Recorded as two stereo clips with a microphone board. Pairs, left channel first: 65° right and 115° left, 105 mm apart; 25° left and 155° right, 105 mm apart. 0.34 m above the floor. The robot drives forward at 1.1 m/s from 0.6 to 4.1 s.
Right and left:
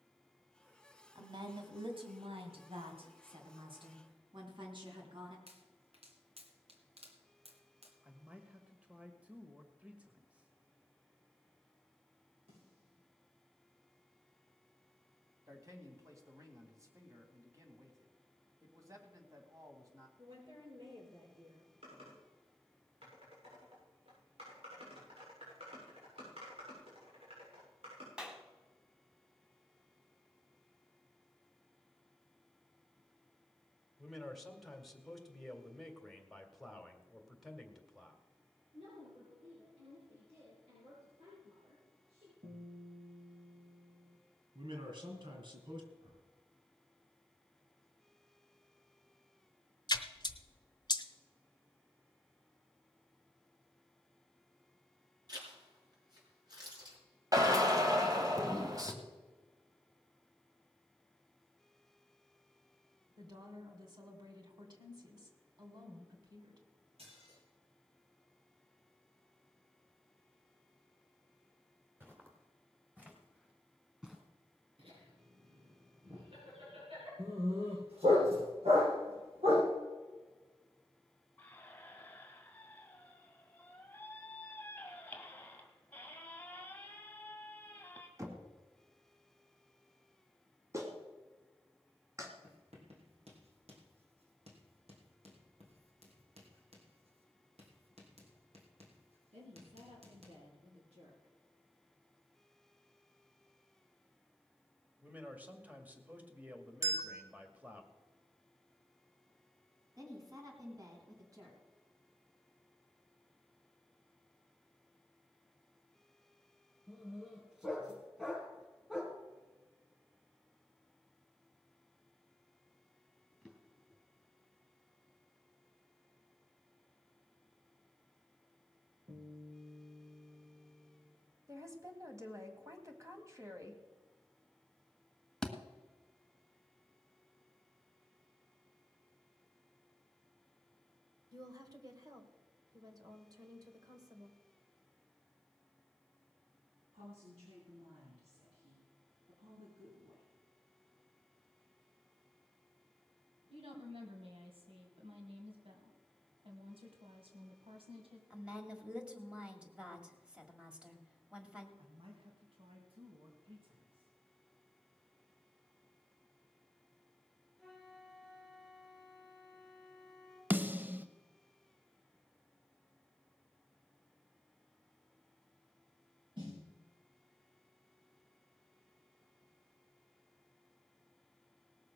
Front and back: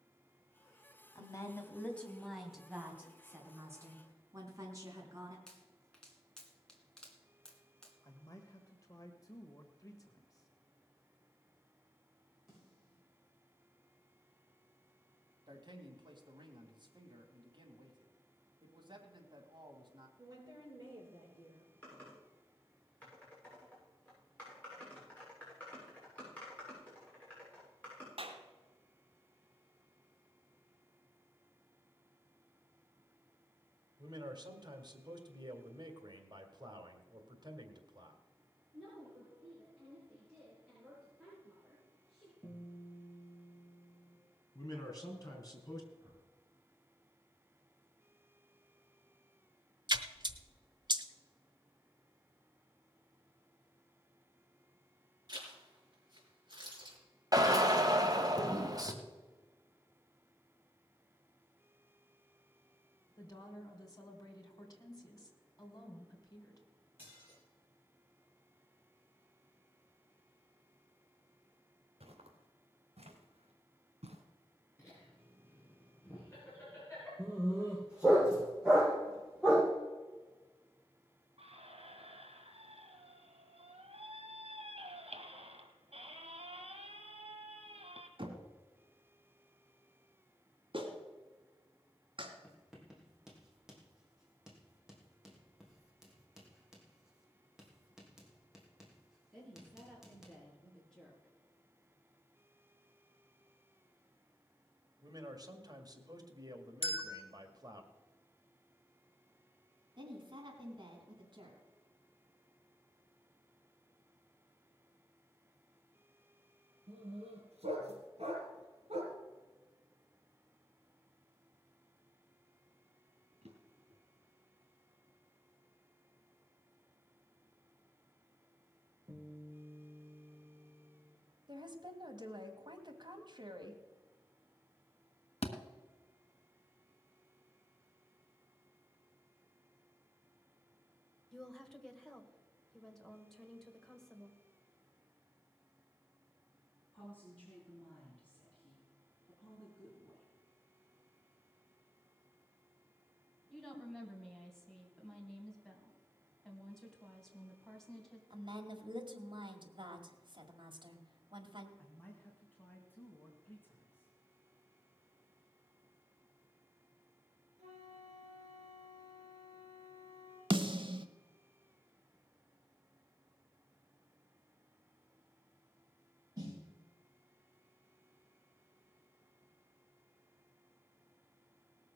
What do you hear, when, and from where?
1.1 s a woman speaking: 75° left, 2.5 m; by 5.4 s 145° left, 3.5 m
5.5 s a pop: 105° left, 2.5 m
8.0 s a man speaking: 45° left, 1.3 m
12.5 s a snare drum: 115° left, 8 m
15.5 s a man speaking: 165° left, 2.5 m
20.2 s a woman speaking: 150° left, 6 m
21.8 s typing on a keyboard: 100° left, 7.5 m
28.2 s a clap: 165° right, 1.8 m
34.0 s a man speaking: 155° right, 1.8 m
38.7 s a woman speaking: 115° left, 6 m
42.4 s a guitar: 105° left, 3.5 m
44.5 s a man speaking: 80° left, 4 m
45.9 s a whoosh: 135° left, 5.5 m
49.9 s a splash: 115° right, 0.9 m
55.3 s a zipper: 155° left, 5 m
57.3 s a drill: 160° left, 1.7 m
63.2 s a woman speaking: 75° left, 2.5 m
67.0 s dishes clattering: 130° left, 6.5 m
72.0 s footsteps: straight behind, 5 m; by 74.2 s 165° right, 4 m
74.8 s laughter: 85° left, 6.5 m
77.2 s a dog barking: 125° left, 8 m
81.4 s a squeak: 145° right, 1.6 m
88.2 s knocking: 170° left, 2.5 m
90.7 s a clap: 170° left, 2.5 m
92.4 s writing: 120° left, 3 m
99.3 s a woman speaking: 110° left, 6.5 m
105.0 s a man speaking: straight behind, 1.7 m
106.8 s a bell: 55° left, 1.6 m
110.0 s a woman speaking: 165° left, 3.5 m
116.9 s a dog barking: 165° right, 4 m
123.4 s a drawer: 160° right, 3 m
129.1 s a guitar: 140° left, 4 m
131.5 s a woman speaking: 170° left, 2 m
135.4 s a thud: 15° left, 1.4 m
141.3 s a woman speaking: 105° left, 1.7 m
146.9 s a woman speaking: 95° left, 3.5 m
153.5 s a woman speaking: 110° left, 2.5 m
158.3 s a woman speaking: 170° right, 1.9 m
161.8 s a man speaking: 90° left, 2.5 m
167.6 s a flute: 160° right, 3.5 m
170.5 s a snare drum: straight behind, 0.7 m
176.4 s a snare drum: 145° left, 5.5 m